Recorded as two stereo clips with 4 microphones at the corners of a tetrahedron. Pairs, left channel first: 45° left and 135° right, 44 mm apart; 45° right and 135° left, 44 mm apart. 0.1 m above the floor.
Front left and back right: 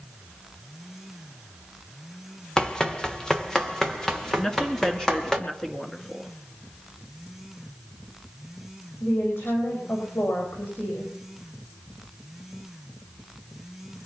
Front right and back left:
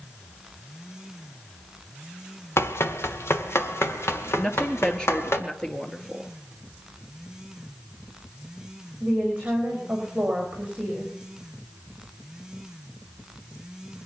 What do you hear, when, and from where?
2.6 s running footsteps: 30° right, 1.6 m; by 5.4 s 35° right, 3.5 m
4.4 s a woman speaking: straight ahead, 1.6 m
9.0 s a woman speaking: 70° left, 5.5 m